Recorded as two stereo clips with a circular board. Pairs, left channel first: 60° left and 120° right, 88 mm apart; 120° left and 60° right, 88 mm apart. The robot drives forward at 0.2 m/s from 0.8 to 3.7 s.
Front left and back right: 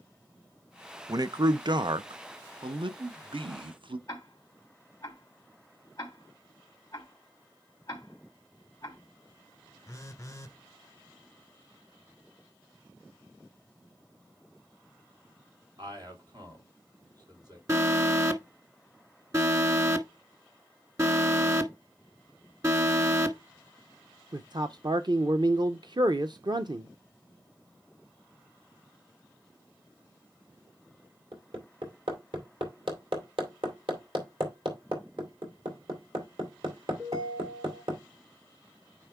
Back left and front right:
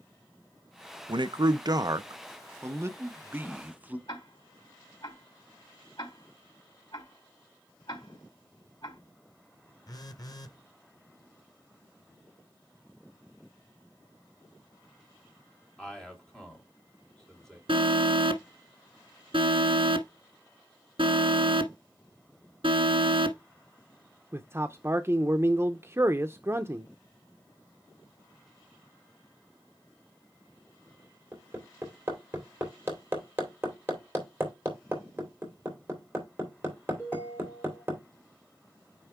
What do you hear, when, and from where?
1.1 s a man speaking: 80° right, 0.5 m; by 4.0 s 130° right, 0.7 m
4.1 s ticking: 115° left, 3 m
9.9 s a phone buzzing: 100° left, 0.7 m
15.8 s a man speaking: 155° right, 3 m
17.7 s an alarm: 65° right, 1.1 m
24.3 s a man speaking: 115° right, 0.5 m
31.3 s hammering: 125° right, 3 m
37.0 s a ringtone: 165° right, 2 m